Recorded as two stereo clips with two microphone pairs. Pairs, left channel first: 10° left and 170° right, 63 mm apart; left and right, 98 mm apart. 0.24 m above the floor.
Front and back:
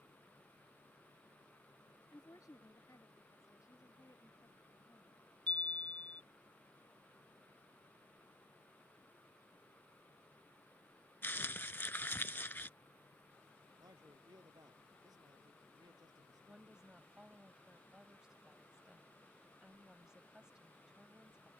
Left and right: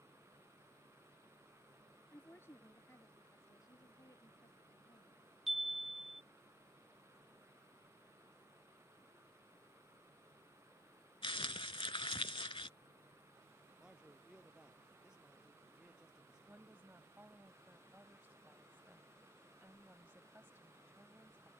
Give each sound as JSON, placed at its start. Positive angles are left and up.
{"t": 2.1, "sound": "a woman speaking", "azimuth_deg": 20}
{"t": 5.5, "sound": "a chime", "azimuth_deg": 0}
{"t": 11.2, "sound": "crumpling", "azimuth_deg": 65}
{"t": 13.8, "sound": "a man speaking", "azimuth_deg": -170}
{"t": 16.4, "sound": "a woman speaking", "azimuth_deg": -110}